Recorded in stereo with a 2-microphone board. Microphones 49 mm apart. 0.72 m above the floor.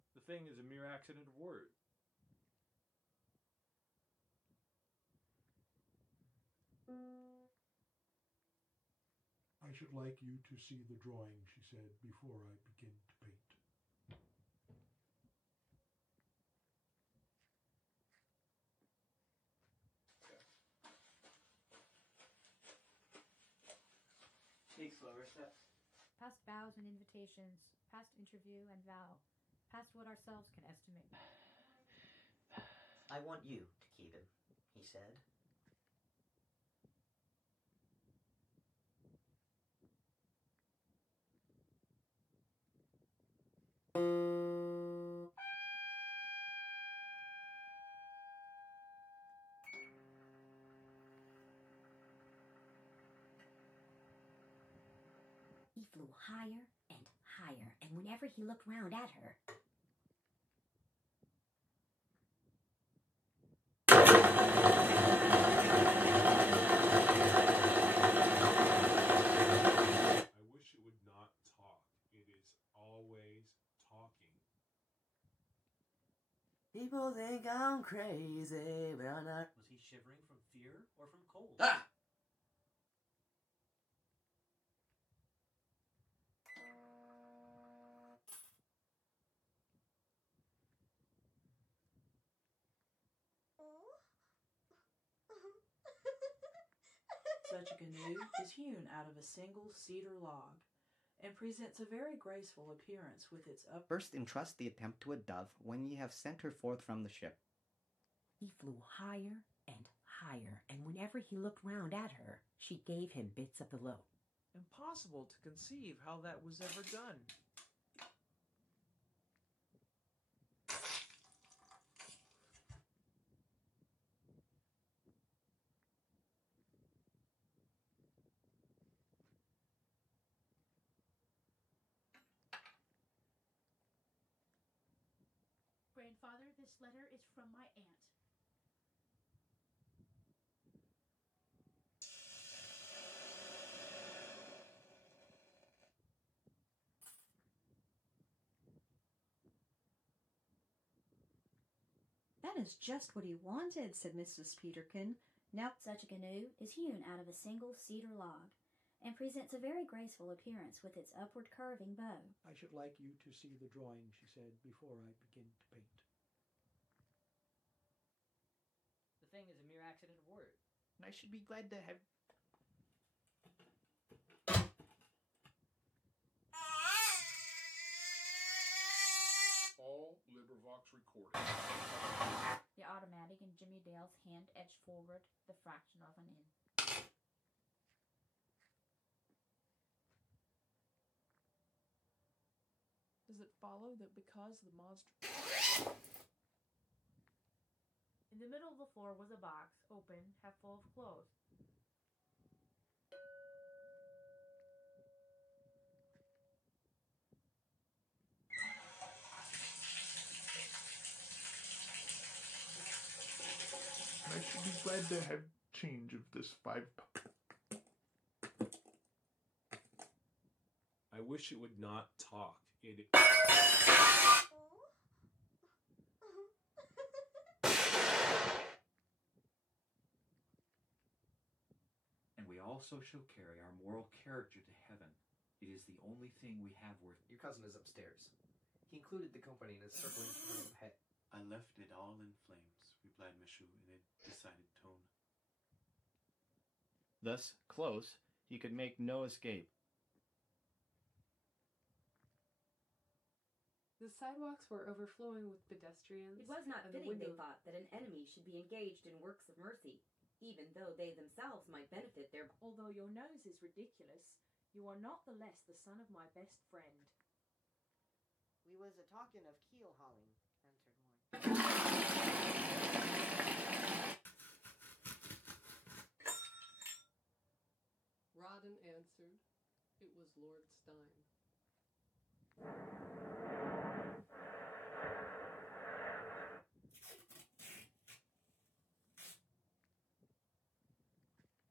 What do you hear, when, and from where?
0.1 s a man speaking: 35° right (ahead or behind), 0.7 m
6.9 s a piano: 10° left (ahead or behind), 0.6 m
9.6 s a man speaking: 45° right (ahead or behind), 1.7 m
14.1 s footsteps: 20° left (ahead or behind), 0.8 m; by 17.3 s centre (ahead or behind), 1.4 m
20.1 s footsteps: 20° left (ahead or behind), 1.6 m; by 26.1 s 15° left (ahead or behind), 2.0 m
26.2 s a woman speaking: 50° left (ahead or behind), 0.7 m
31.1 s breathing: 60° right (ahead or behind), 0.6 m
33.1 s a man speaking: 20° left (ahead or behind), 1.8 m
44.0 s a guitar: 45° left (ahead or behind), 0.7 m
45.4 s a trumpet: 55° left (ahead or behind), 1.2 m
49.6 s a microwave: 25° left (ahead or behind), 0.9 m
55.8 s a woman speaking: 30° left (ahead or behind), 1.0 m
59.5 s tapping: 55° left (ahead or behind), 1.3 m
63.9 s a drill: 45° right (ahead or behind), 0.6 m
70.3 s a man speaking: 15° left (ahead or behind), 2 m
76.7 s singing: 85° left, 0.6 m
79.5 s a man speaking: 5° left (ahead or behind), 1.6 m
81.6 s a shout: 15° right (ahead or behind), 0.8 m
86.5 s a microwave: 5° right (ahead or behind), 0.8 m
88.3 s a dropped coin: 20° left (ahead or behind), 1.5 m
93.6 s laughter: 10° right (ahead or behind), 0.9 m
97.4 s a woman speaking: 15° right (ahead or behind), 1.4 m
103.9 s a man speaking: 5° right (ahead or behind), 0.6 m
108.4 s a woman speaking: 40° left (ahead or behind), 0.5 m
114.5 s a woman speaking: 25° left (ahead or behind), 0.6 m
116.6 s crushing: 35° left (ahead or behind), 1.2 m
120.7 s a splash: 10° left (ahead or behind), 1.0 m
132.1 s a dropped coin: centre (ahead or behind), 1.4 m
135.9 s a woman speaking: 20° left (ahead or behind), 1.3 m
142.0 s a hiss: 60° left (ahead or behind), 0.7 m
147.0 s a dropped coin: 45° left (ahead or behind), 1.2 m
152.4 s a woman speaking: 40° right (ahead or behind), 0.7 m
155.8 s a woman speaking: 40° left (ahead or behind), 1.0 m
162.4 s a man speaking: 15° right (ahead or behind), 0.5 m
169.2 s a man speaking: 20° left (ahead or behind), 1.2 m
171.0 s a man speaking: centre (ahead or behind), 0.6 m
172.3 s a squeak: 45° left (ahead or behind), 1.0 m
174.5 s a door slam: 35° left (ahead or behind), 1.5 m
176.5 s a baby crying: 45° left (ahead or behind), 1.5 m
179.8 s a man speaking: 40° right (ahead or behind), 1.2 m
181.3 s a sliding door: 15° right (ahead or behind), 1.1 m
182.8 s a woman speaking: 35° left (ahead or behind), 0.7 m
186.8 s tearing paper: 25° right (ahead or behind), 0.7 m
193.3 s a woman speaking: 20° right (ahead or behind), 0.5 m
195.2 s a zipper: 5° right (ahead or behind), 1.1 m
198.3 s a woman speaking: 45° left (ahead or behind), 0.9 m
203.1 s a clink: 15° right (ahead or behind), 1.1 m
208.5 s a running tap: 60° left (ahead or behind), 0.8 m
214.3 s a man speaking: 30° left (ahead or behind), 0.5 m
217.2 s a thud: 65° right (ahead or behind), 0.6 m
221.1 s a man speaking: centre (ahead or behind), 0.7 m
223.1 s breaking glass: 45° right (ahead or behind), 0.8 m
224.5 s laughter: 20° left (ahead or behind), 1.4 m
227.6 s an explosion: 10° right (ahead or behind), 0.5 m
232.4 s a man speaking: 40° left (ahead or behind), 1.4 m
237.3 s a man speaking: 30° left (ahead or behind), 1.6 m
239.9 s a zipper: 50° left (ahead or behind), 1.6 m
241.3 s a man speaking: 5° right (ahead or behind), 1.5 m
244.2 s a whoosh: 55° left (ahead or behind), 1.9 m
247.2 s a man speaking: 25° right (ahead or behind), 0.5 m
254.0 s a woman speaking: 5° left (ahead or behind), 1.1 m
256.4 s a woman speaking: 50° right (ahead or behind), 1.0 m
262.6 s a man speaking: 20° right (ahead or behind), 0.7 m
268.6 s a man speaking: centre (ahead or behind), 1.0 m
271.3 s a toilet flushing: 35° right (ahead or behind), 0.5 m
274.2 s chopping: 50° left (ahead or behind), 0.6 m
276.2 s a bell: 60° right (ahead or behind), 0.8 m
278.3 s a woman speaking: 10° left (ahead or behind), 1.3 m
282.6 s breathing: 55° left (ahead or behind), 1.1 m
286.9 s tape being pulled: 65° left (ahead or behind), 1.9 m